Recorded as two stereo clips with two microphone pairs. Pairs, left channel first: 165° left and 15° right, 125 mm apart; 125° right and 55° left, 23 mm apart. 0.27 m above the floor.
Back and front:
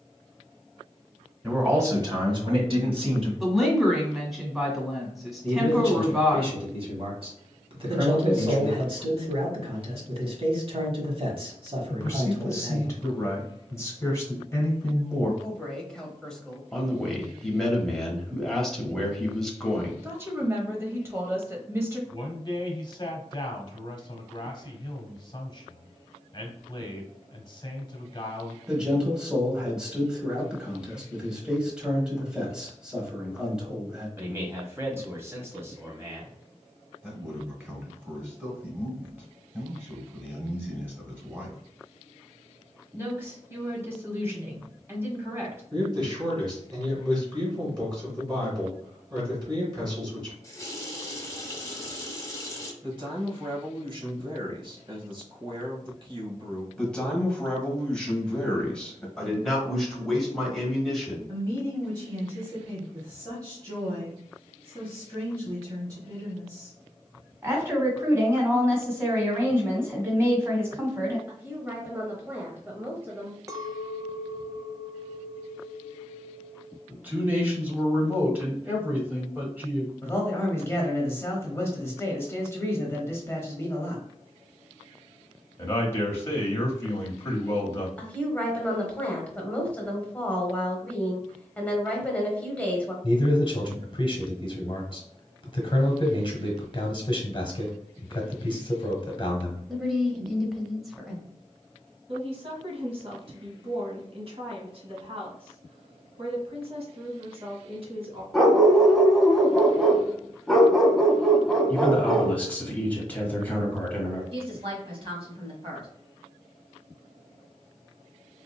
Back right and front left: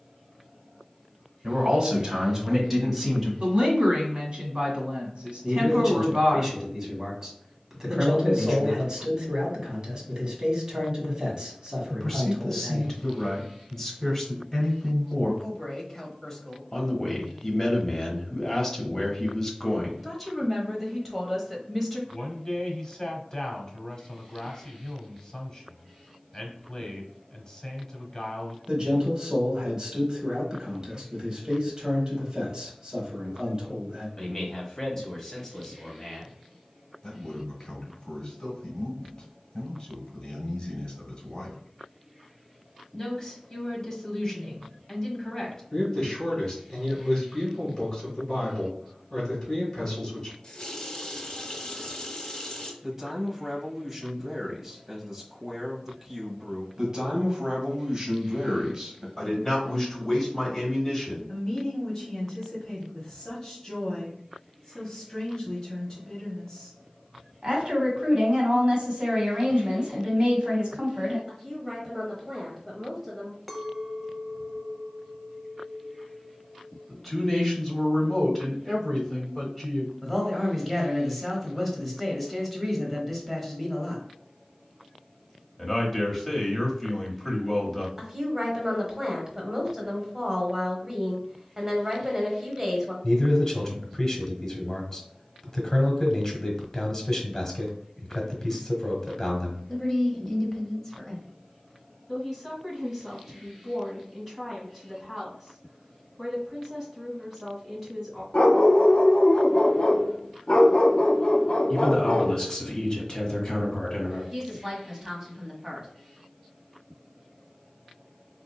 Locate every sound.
1.4 s a man speaking: 55° left, 1.7 m; by 3.3 s 45° right, 2 m
3.4 s a woman speaking: 70° left, 1.6 m
5.4 s a man speaking: 10° right, 1.7 m
7.9 s a man speaking: 5° left, 1.4 m
11.9 s a man speaking: 175° left, 1.2 m
15.4 s a man speaking: 120° right, 0.9 m
16.7 s a man speaking: 115° right, 0.9 m
20.0 s a woman speaking: 40° right, 1.0 m
22.1 s a man speaking: straight behind, 1.1 m
28.7 s a man speaking: 60° left, 1.3 m
34.2 s a man speaking: 75° right, 1.2 m
37.0 s a man speaking: 85° right, 1.5 m
42.9 s a woman speaking: 75° right, 1.4 m
45.7 s a man speaking: 55° right, 1.8 m
50.4 s a running tap: 155° right, 0.9 m
52.8 s a man speaking: 10° right, 1.1 m
56.8 s a man speaking: 85° left, 1.3 m
59.2 s a man speaking: 110° right, 1.5 m
61.3 s a woman speaking: 60° right, 1.3 m
67.4 s a woman speaking: 45° left, 1.8 m
71.3 s a woman speaking: 35° right, 0.9 m
73.5 s a clink: 25° right, 0.5 m
76.9 s a man speaking: 65° right, 1.6 m
80.0 s a man speaking: 140° left, 1.2 m
85.6 s a man speaking: 170° left, 0.9 m
88.0 s a woman speaking: 100° left, 1.1 m
93.0 s a man speaking: 175° left, 1.2 m
99.7 s a woman speaking: 105° right, 1.0 m
102.1 s a woman speaking: 35° right, 1.6 m
108.3 s a dog barking: 105° right, 0.6 m
111.7 s a man speaking: 130° right, 1.5 m
114.3 s a woman speaking: 15° right, 1.6 m